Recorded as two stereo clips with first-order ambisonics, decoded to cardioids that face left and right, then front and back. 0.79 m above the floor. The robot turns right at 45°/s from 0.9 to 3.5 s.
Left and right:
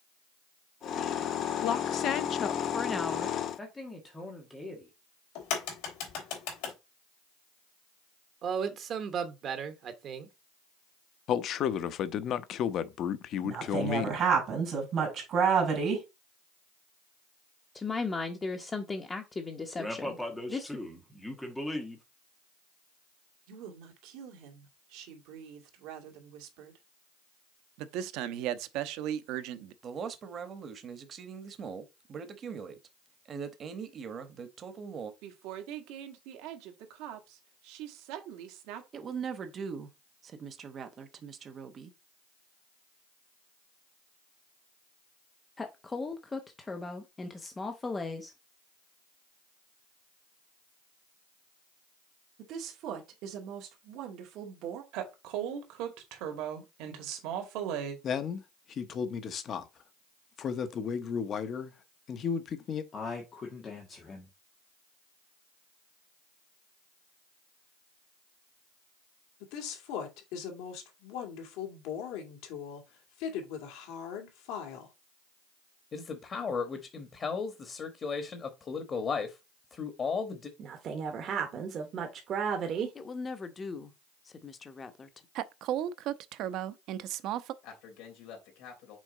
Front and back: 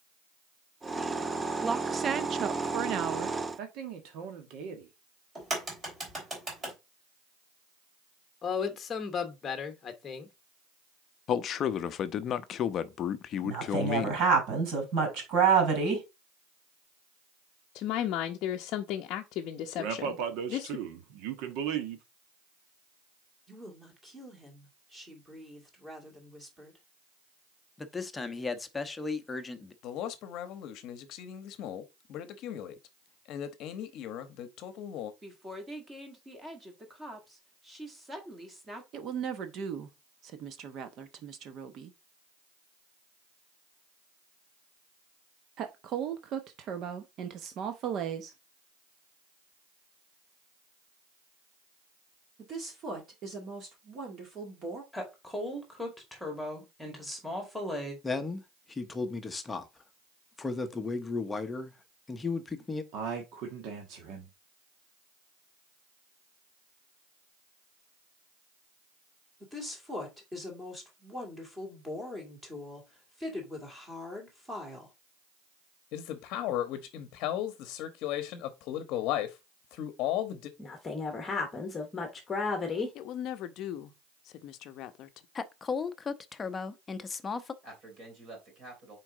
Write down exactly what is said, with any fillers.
Lock Sancho for an hour, affecting a tone of gaiety. Oh, it's some bub better, I think. Felt sure that if I did not kill that brute, he would Nothing kill me. Nothing ever happens of much gravity. To my mind, there is something active in deception. Wrap up on those this... two. You can believe. You will not kill him, she breathed rather than whispered. But this time he had specially urgent... The loss per revolution is exceedingly small, but it accumulates. And at any era, the total loss... Before they gained the edge of the copse, she suddenly snapped... It will never do, said Mister Rattler to Mister Roby. Cut cold-cooked turbot into small fillets. This foot is a most wonderful boar. Cut cold-cooked turbot into small fillets. Then he told me to stop, for that the way grew wider, and he would pick me up. I couldn't answer him. This foot is a most wonderful boring tool, fitted with a hard file. It is the power which impels the circulation of political life through all the... Di Nothing ever happens of much gravity. It will never do, said Mister Rattler. To Cut cold-cooked turbot into small... After Genji left the capital,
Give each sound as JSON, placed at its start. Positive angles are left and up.
{"t": 1.6, "sound": "a woman speaking", "azimuth_deg": 105, "distance_m": 0.5}
{"t": 3.4, "sound": "a man speaking", "azimuth_deg": 165, "distance_m": 1.6}
{"t": 5.3, "sound": "a crack", "azimuth_deg": 105, "distance_m": 3.0}
{"t": 8.4, "sound": "a man speaking", "azimuth_deg": -55, "distance_m": 1.0}
{"t": 11.3, "sound": "a man speaking", "azimuth_deg": 45, "distance_m": 0.6}
{"t": 13.4, "sound": "a woman speaking", "azimuth_deg": -145, "distance_m": 4.0}
{"t": 17.8, "sound": "a woman speaking", "azimuth_deg": 20, "distance_m": 0.6}
{"t": 19.8, "sound": "a man speaking", "azimuth_deg": 175, "distance_m": 1.3}
{"t": 23.5, "sound": "a woman speaking", "azimuth_deg": -100, "distance_m": 2.0}
{"t": 27.8, "sound": "a man speaking", "azimuth_deg": -75, "distance_m": 0.7}
{"t": 29.8, "sound": "a man speaking", "azimuth_deg": -30, "distance_m": 0.9}
{"t": 35.2, "sound": "a woman speaking", "azimuth_deg": -100, "distance_m": 1.5}
{"t": 38.9, "sound": "a woman speaking", "azimuth_deg": -145, "distance_m": 0.9}
{"t": 45.6, "sound": "a woman speaking", "azimuth_deg": 160, "distance_m": 0.7}
{"t": 52.4, "sound": "a woman speaking", "azimuth_deg": -125, "distance_m": 1.6}
{"t": 54.9, "sound": "a woman speaking", "azimuth_deg": -85, "distance_m": 2.0}
{"t": 58.0, "sound": "a man speaking", "azimuth_deg": 65, "distance_m": 0.8}
{"t": 62.9, "sound": "a man speaking", "azimuth_deg": 155, "distance_m": 1.5}
{"t": 69.4, "sound": "a woman speaking", "azimuth_deg": 95, "distance_m": 2.0}
{"t": 75.9, "sound": "a man speaking", "azimuth_deg": 25, "distance_m": 0.8}
{"t": 80.6, "sound": "a woman speaking", "azimuth_deg": -60, "distance_m": 1.1}
{"t": 83.0, "sound": "a woman speaking", "azimuth_deg": 20, "distance_m": 0.7}
{"t": 85.3, "sound": "a woman speaking", "azimuth_deg": -65, "distance_m": 0.6}
{"t": 87.6, "sound": "a man speaking", "azimuth_deg": 120, "distance_m": 3.0}